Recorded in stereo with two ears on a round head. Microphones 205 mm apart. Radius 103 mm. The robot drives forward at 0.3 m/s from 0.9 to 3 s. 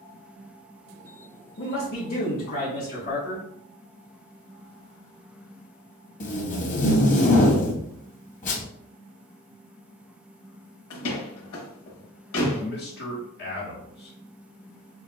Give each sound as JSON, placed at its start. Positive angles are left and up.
{"t": 1.6, "sound": "a man speaking", "side_deg": 50, "distance_m": 0.9}
{"t": 6.2, "sound": "tape being pulled", "side_deg": 35, "distance_m": 0.6}
{"t": 10.9, "sound": "a door slam", "side_deg": 60, "distance_m": 1.0}
{"t": 12.5, "sound": "a man speaking", "side_deg": 50, "distance_m": 1.4}